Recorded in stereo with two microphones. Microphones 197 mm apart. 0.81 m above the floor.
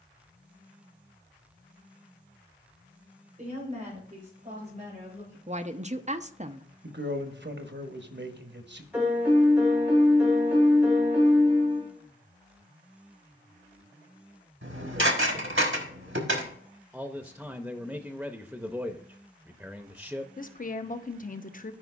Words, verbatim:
The young man repeats Paul's manner of looking. Why didn't you ask them? The girl in front of her was making it seem. All this time, they were making ready for the voyage, preparing the ship. This preamble contains a true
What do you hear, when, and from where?
3.4 s a woman speaking: 35° right (ahead or behind), 3.5 m
5.5 s a woman speaking: 35° right (ahead or behind), 0.6 m
6.8 s a man speaking: 60° right (ahead or behind), 1.0 m
8.9 s a piano: 10° right (ahead or behind), 3.5 m
14.6 s dishes clattering: 80° right, 1.2 m
16.9 s a man speaking: 5° right (ahead or behind), 0.5 m
20.4 s a woman speaking: 40° left (ahead or behind), 0.6 m